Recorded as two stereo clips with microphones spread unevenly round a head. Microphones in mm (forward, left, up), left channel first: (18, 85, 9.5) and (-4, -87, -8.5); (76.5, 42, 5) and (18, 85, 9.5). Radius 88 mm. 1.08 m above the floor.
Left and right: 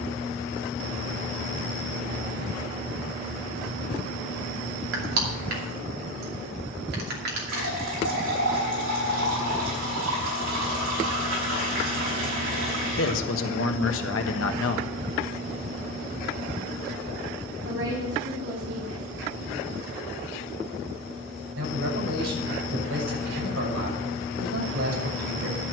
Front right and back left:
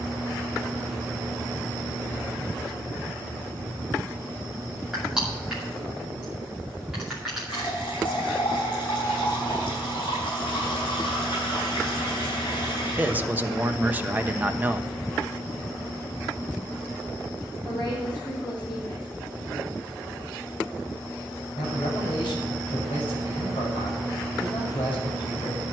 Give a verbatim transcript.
This was a Warren Mercer I did not know. The rain was too close even. Now the revelation that the place at the end of our lives does not last for two years.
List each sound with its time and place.
4.9 s crushing: 130° right, 2.5 m
7.5 s a running tap: 100° right, 5 m
13.0 s a man speaking: 75° left, 1.3 m
17.6 s a woman speaking: 115° right, 2.5 m
21.6 s a man speaking: 90° right, 6.5 m